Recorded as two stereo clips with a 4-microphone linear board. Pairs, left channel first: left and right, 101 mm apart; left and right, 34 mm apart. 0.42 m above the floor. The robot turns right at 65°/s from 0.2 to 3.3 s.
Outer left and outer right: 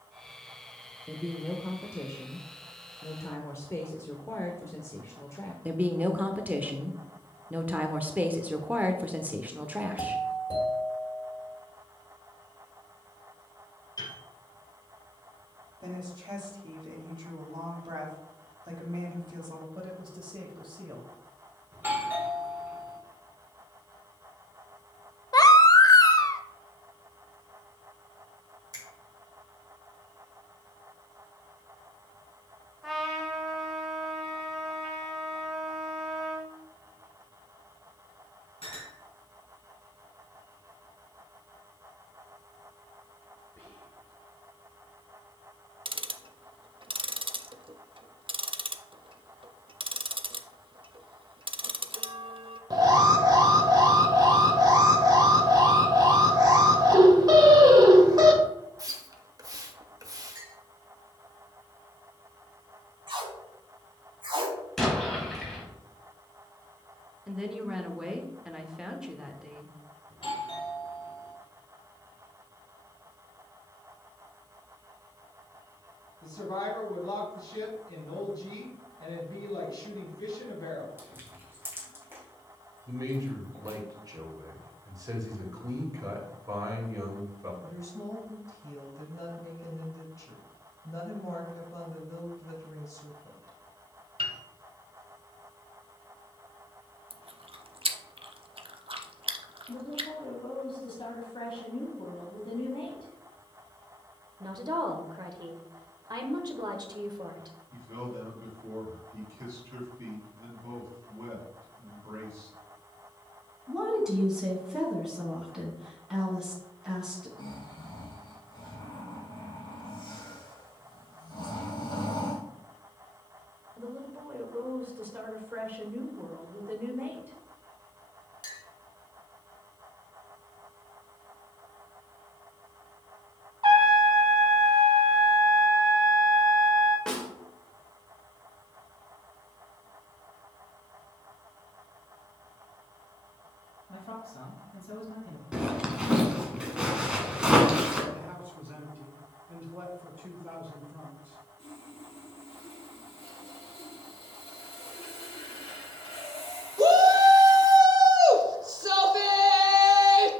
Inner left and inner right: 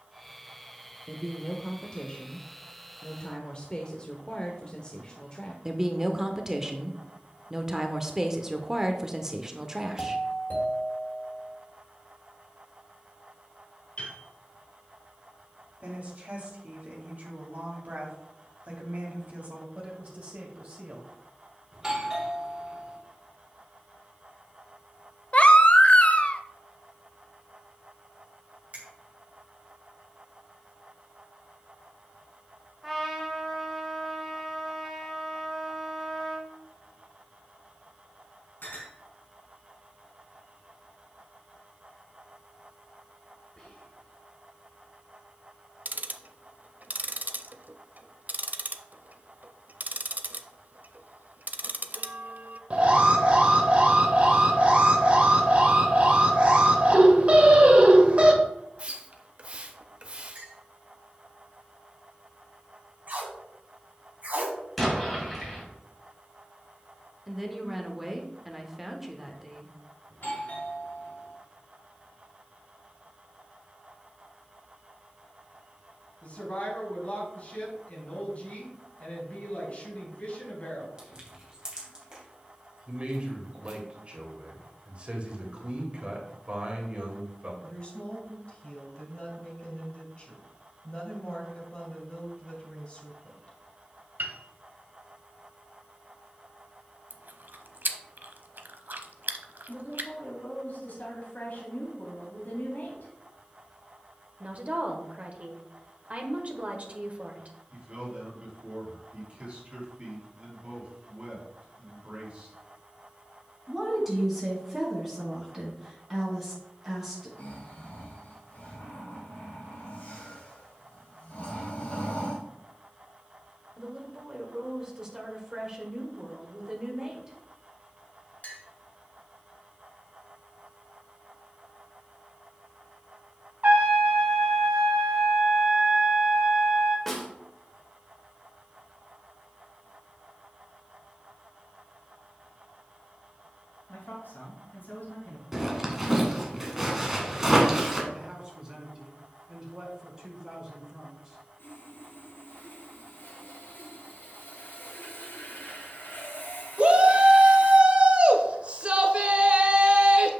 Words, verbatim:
There being no competition, no time or space is required for sensational trash. There being no competition, no time or space is required for sensational trash. Then his chest heaved and he drew a long breath, like a man who feels all. But it was to save Lucille. And then you ran away, and I found you that day. The survivor would lock the ship in Old G, and it'd be like shooting fish in a barrel. The Major liked Joe Ray, and says he's a clean-cut, fine young fellow. Your small heel did not make an indenture, not a mark upon the little glittering surfboat. Little boy rose to start afresh a new world with a new mate. Not at all, cried he. I am much obliged to you for it. He fell down before her. He kissed her feet, and both wept and embraced. Why do you say feather so often? Alice asked. The little boy arose to start afresh a new world with a new mate. I thought so, and so was nothing. The house was empty and let for two thousand francs. Woo! Selfish!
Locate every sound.
1.1 s a woman speaking: 15° right, 0.9 m; by 5.5 s 130° left, 0.9 m
5.7 s a woman speaking: 15° right (ahead or behind), 0.8 m
10.0 s a doorbell: 50° left (ahead or behind), 3 m
14.0 s a piano: 40° left (ahead or behind), 3 m
15.8 s a woman speaking: 45° right (ahead or behind), 2.5 m
19.8 s a woman speaking: 45° right (ahead or behind), 2 m
21.7 s a doorbell: 20° right (ahead or behind), 1.8 m
25.3 s a baby crying: 40° left (ahead or behind), 0.6 m
28.7 s a finger snap: 45° right (ahead or behind), 2 m
32.8 s a trumpet: centre (ahead or behind), 1.8 m
38.6 s a clink: 80° left, 2.5 m
43.6 s whispering: 25° left (ahead or behind), 1.6 m
45.9 s ticking: 60° right (ahead or behind), 0.5 m
52.7 s an alarm: 40° right (ahead or behind), 1.1 m
58.8 s a splash: 35° right (ahead or behind), 0.9 m
60.4 s a clink: 40° right (ahead or behind), 4 m
63.1 s tape being pulled: 50° right (ahead or behind), 1.3 m
64.8 s an explosion: 5° left (ahead or behind), 3 m
67.3 s a woman speaking: 5° right (ahead or behind), 1.0 m
70.1 s a doorbell: 65° left (ahead or behind), 4 m
76.2 s a woman speaking: 40° left (ahead or behind), 3 m
81.0 s crushing: 25° right (ahead or behind), 3 m
82.9 s a man speaking: 35° right (ahead or behind), 2 m
87.6 s a woman speaking: 35° left (ahead or behind), 2 m
94.2 s a piano: 70° right (ahead or behind), 1.0 m
97.1 s chewing: 65° right (ahead or behind), 0.6 m
99.7 s a woman speaking: 60° left (ahead or behind), 2.5 m
104.4 s a woman speaking: 40° right (ahead or behind), 1.2 m
107.7 s a man speaking: 30° right (ahead or behind), 3.5 m
113.7 s a woman speaking: 5° right (ahead or behind), 4 m
117.4 s snoring: 45° left (ahead or behind), 4 m
123.8 s a woman speaking: 20° right (ahead or behind), 1.8 m
128.4 s a clink: 45° left (ahead or behind), 1.4 m
133.6 s a trumpet: 60° right (ahead or behind), 1.9 m
137.1 s a snare drum: 5° left (ahead or behind), 1.8 m
143.9 s a man speaking: 70° left (ahead or behind), 3.5 m
145.5 s a zipper: 10° right (ahead or behind), 1.6 m
148.1 s a man speaking: 20° right (ahead or behind), 3.5 m
151.6 s sawing: 85° left, 3.5 m
156.8 s a shout: 40° right (ahead or behind), 1.2 m